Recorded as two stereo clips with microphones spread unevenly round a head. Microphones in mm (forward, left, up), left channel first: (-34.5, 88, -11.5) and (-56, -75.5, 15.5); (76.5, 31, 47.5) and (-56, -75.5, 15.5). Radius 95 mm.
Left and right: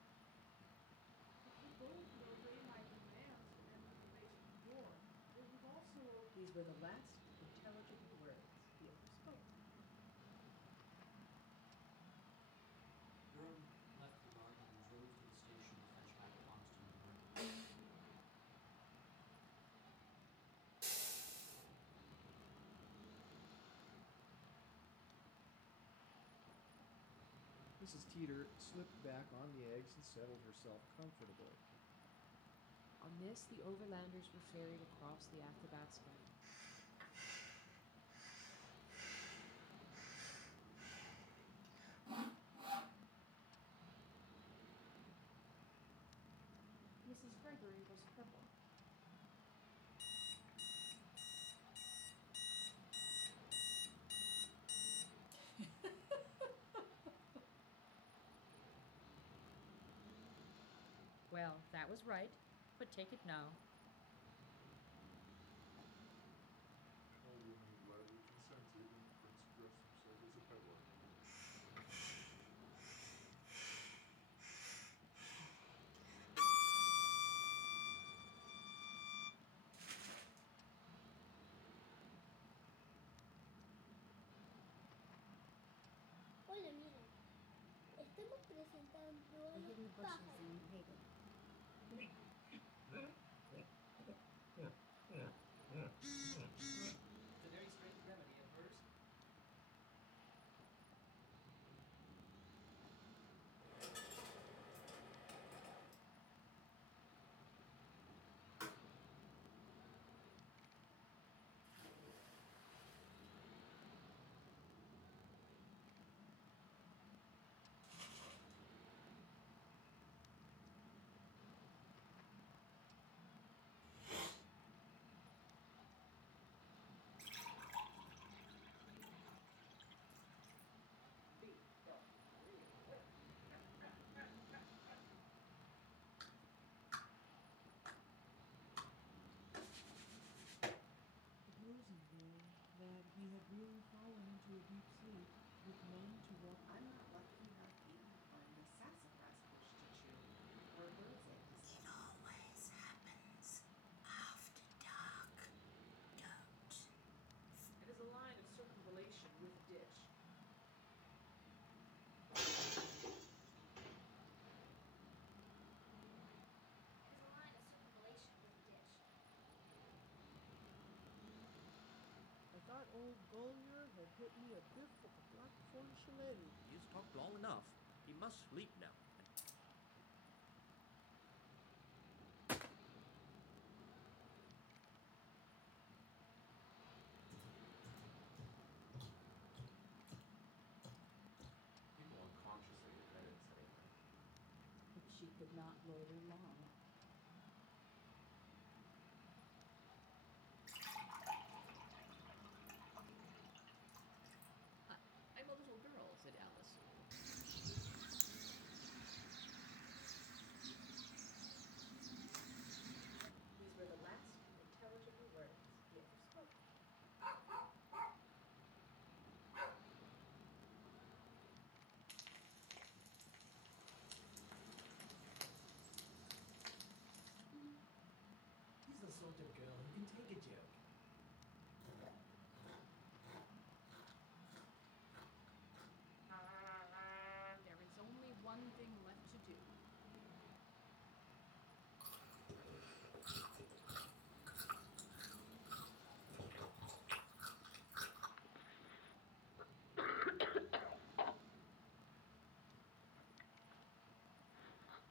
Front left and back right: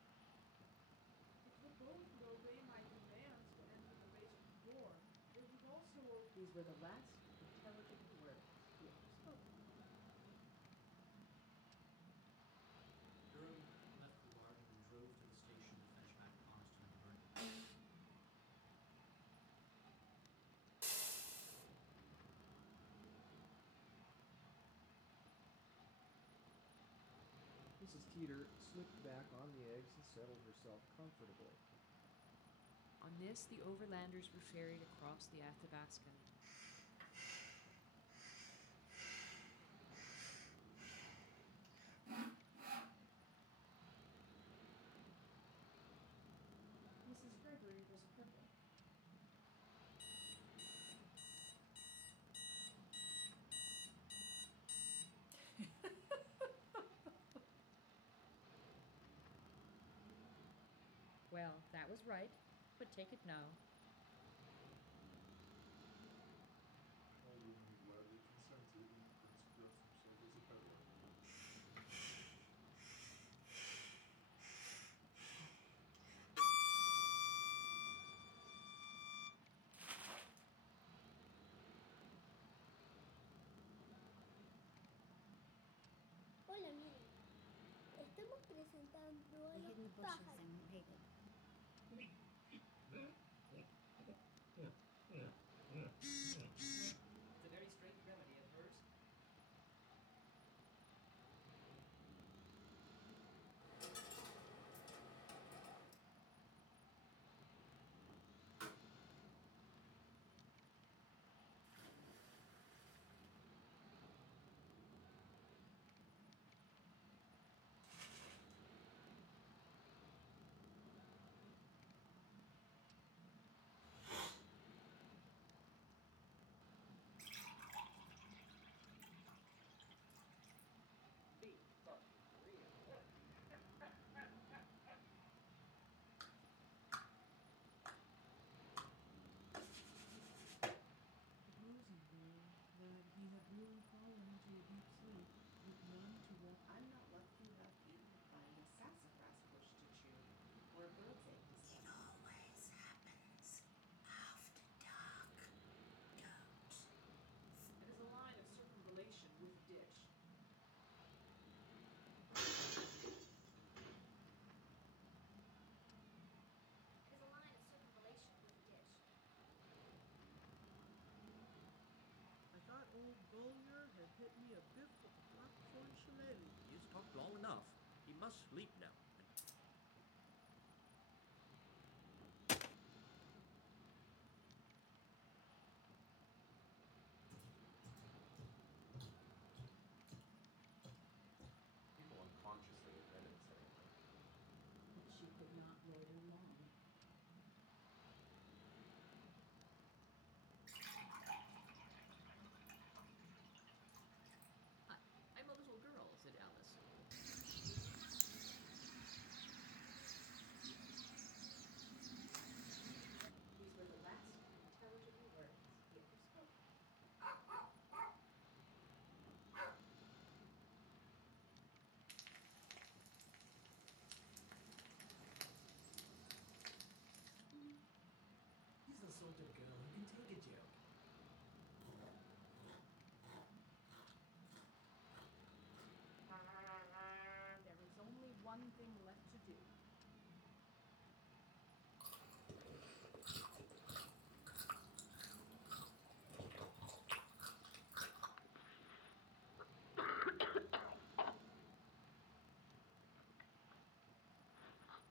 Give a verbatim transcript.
Though they might demand to enter the basement door, they would also... These were the last intelligent words he ever spoke. Durham left the garden and drove to the station to fetch back Thompson and Martin. Missus Teeter slipped back on the eggs and settled herself comfortably. On this, the overlanders were ferried across the Athabasca. Missus Gregory was crippled. Well, that was right, but take it now. Calhoun gladly consented, and Prince dressed himself as a peddler. Hola, miren. Estamos presentando a los pájaros. It's a very strange remedy at first. That he had really fallen into a deep sleep with none to walk. I'm not lucky enough even to find a sassafras bush to chew or a bird's egg to see. It always happens after dark. Don't. It is a line of circumvallation with a ditch. I thought old Gollier had hit me a biff with a blackthorn shillelagh. He's talked long enough. He must sleep now. People unconsciously regretted setting her. But she could not loiter long. Said Alice. These were the last intelligible words he ever spoke. He's the sort of girl who can take a joke. There is only one thing left to do.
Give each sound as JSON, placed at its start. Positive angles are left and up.
{"t": 1.4, "sound": "a woman speaking", "azimuth_deg": -110, "distance_m": 2.0}
{"t": 6.3, "sound": "a woman speaking", "azimuth_deg": 110, "distance_m": 1.5}
{"t": 13.3, "sound": "a man speaking", "azimuth_deg": -145, "distance_m": 5.0}
{"t": 17.4, "sound": "a snare drum", "azimuth_deg": -120, "distance_m": 4.5}
{"t": 20.8, "sound": "frying", "azimuth_deg": -60, "distance_m": 3.0}
{"t": 27.8, "sound": "a man speaking", "azimuth_deg": 105, "distance_m": 0.7}
{"t": 33.0, "sound": "a woman speaking", "azimuth_deg": 10, "distance_m": 0.7}
{"t": 36.4, "sound": "breathing", "azimuth_deg": -100, "distance_m": 4.5}
{"t": 42.1, "sound": "sawing", "azimuth_deg": -115, "distance_m": 0.9}
{"t": 47.0, "sound": "a woman speaking", "azimuth_deg": 180, "distance_m": 1.9}
{"t": 50.0, "sound": "an alarm clock", "azimuth_deg": 95, "distance_m": 1.8}
{"t": 55.3, "sound": "a giggle", "azimuth_deg": -55, "distance_m": 1.5}
{"t": 61.3, "sound": "a woman speaking", "azimuth_deg": 65, "distance_m": 0.6}
{"t": 67.1, "sound": "a man speaking", "azimuth_deg": -95, "distance_m": 4.0}
{"t": 71.2, "sound": "breathing", "azimuth_deg": -95, "distance_m": 4.0}
{"t": 76.4, "sound": "a violin", "azimuth_deg": 65, "distance_m": 0.6}
{"t": 79.7, "sound": "crumpling", "azimuth_deg": -60, "distance_m": 0.7}
{"t": 86.5, "sound": "a child speaking", "azimuth_deg": -30, "distance_m": 1.1}
{"t": 89.5, "sound": "a woman speaking", "azimuth_deg": -10, "distance_m": 0.8}
{"t": 91.9, "sound": "a squeak", "azimuth_deg": -135, "distance_m": 1.4}
{"t": 96.0, "sound": "a phone buzzing", "azimuth_deg": -5, "distance_m": 0.9}
{"t": 97.3, "sound": "a man speaking", "azimuth_deg": -100, "distance_m": 3.0}
{"t": 103.6, "sound": "a dropped coin", "azimuth_deg": -15, "distance_m": 1.9}
{"t": 108.6, "sound": "a pop", "azimuth_deg": -160, "distance_m": 3.0}
{"t": 111.6, "sound": "a splash", "azimuth_deg": -120, "distance_m": 4.5}
{"t": 117.8, "sound": "crumpling", "azimuth_deg": -120, "distance_m": 1.8}
{"t": 123.8, "sound": "a hiss", "azimuth_deg": -125, "distance_m": 2.5}
{"t": 127.2, "sound": "a splash", "azimuth_deg": -95, "distance_m": 5.5}
{"t": 131.3, "sound": "a man speaking", "azimuth_deg": -60, "distance_m": 2.0}
{"t": 136.2, "sound": "a clap", "azimuth_deg": -65, "distance_m": 3.0}
{"t": 141.5, "sound": "a woman speaking", "azimuth_deg": -130, "distance_m": 0.9}
{"t": 146.7, "sound": "a woman speaking", "azimuth_deg": -100, "distance_m": 3.0}
{"t": 151.6, "sound": "whispering", "azimuth_deg": 85, "distance_m": 1.6}
{"t": 157.8, "sound": "a woman speaking", "azimuth_deg": -95, "distance_m": 5.0}
{"t": 162.3, "sound": "breaking glass", "azimuth_deg": -135, "distance_m": 2.5}
{"t": 167.0, "sound": "a woman speaking", "azimuth_deg": -145, "distance_m": 5.0}
{"t": 172.5, "sound": "a woman speaking", "azimuth_deg": -140, "distance_m": 0.7}
{"t": 176.7, "sound": "a man speaking", "azimuth_deg": 45, "distance_m": 0.7}
{"t": 179.4, "sound": "scissors", "azimuth_deg": 20, "distance_m": 1.1}
{"t": 182.5, "sound": "a gunshot", "azimuth_deg": -15, "distance_m": 0.6}
{"t": 187.3, "sound": "footsteps", "azimuth_deg": -95, "distance_m": 4.5}
{"t": 192.0, "sound": "a man speaking", "azimuth_deg": -70, "distance_m": 3.5}
{"t": 194.9, "sound": "a woman speaking", "azimuth_deg": -175, "distance_m": 1.6}
{"t": 200.7, "sound": "a splash", "azimuth_deg": -170, "distance_m": 3.0}
{"t": 204.9, "sound": "a man speaking", "azimuth_deg": -120, "distance_m": 1.0}
{"t": 207.1, "sound": "a bird", "azimuth_deg": -100, "distance_m": 0.6}
{"t": 213.6, "sound": "a woman speaking", "azimuth_deg": -95, "distance_m": 5.0}
{"t": 217.2, "sound": "a dog barking", "azimuth_deg": -145, "distance_m": 3.5}
{"t": 222.1, "sound": "frying", "azimuth_deg": -110, "distance_m": 1.5}
{"t": 227.5, "sound": "a ringtone", "azimuth_deg": 0, "distance_m": 2.0}
{"t": 228.9, "sound": "a man speaking", "azimuth_deg": -115, "distance_m": 3.5}
{"t": 231.8, "sound": "chewing", "azimuth_deg": -95, "distance_m": 5.5}
{"t": 236.3, "sound": "a trumpet", "azimuth_deg": -100, "distance_m": 4.5}
{"t": 237.6, "sound": "a woman speaking", "azimuth_deg": 105, "distance_m": 0.8}
{"t": 242.0, "sound": "chewing", "azimuth_deg": -80, "distance_m": 3.5}
{"t": 248.4, "sound": "a cough", "azimuth_deg": 45, "distance_m": 0.9}